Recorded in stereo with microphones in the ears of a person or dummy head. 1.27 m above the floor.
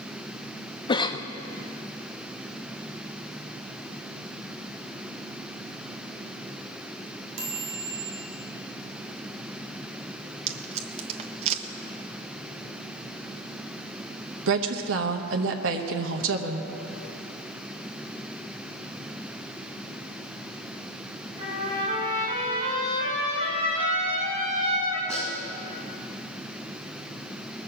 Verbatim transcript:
Dredge with flour and let bake in a hot oven.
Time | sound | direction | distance
0.9 | a cough | 25° left (ahead or behind) | 0.6 m
7.4 | a chime | 60° right (ahead or behind) | 3 m
10.5 | tape being pulled | 35° right (ahead or behind) | 0.9 m
14.5 | a woman speaking | 80° right | 0.9 m
21.4 | a trumpet | 25° right (ahead or behind) | 7 m
25.1 | a snare drum | 35° right (ahead or behind) | 6 m